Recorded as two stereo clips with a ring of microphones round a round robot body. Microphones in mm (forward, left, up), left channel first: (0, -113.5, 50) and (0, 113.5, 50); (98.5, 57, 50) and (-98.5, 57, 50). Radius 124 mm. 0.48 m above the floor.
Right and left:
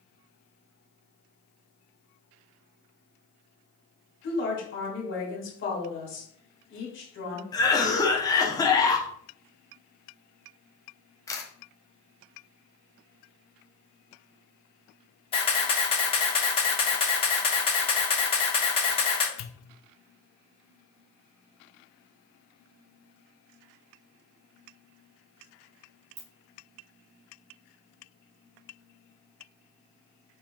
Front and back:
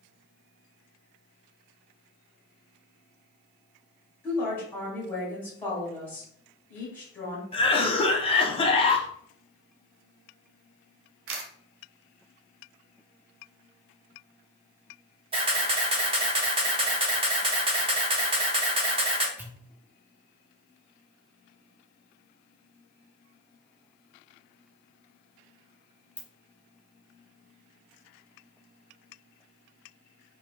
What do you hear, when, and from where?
4.2 s a woman speaking: 80° right, 1.7 m
7.5 s a cough: 30° right, 0.8 m
11.3 s a camera shutter: 165° right, 0.7 m
15.3 s a camera shutter: 140° right, 1.4 m
19.4 s a pop: 100° right, 0.5 m
26.2 s a ringtone: 100° left, 1.5 m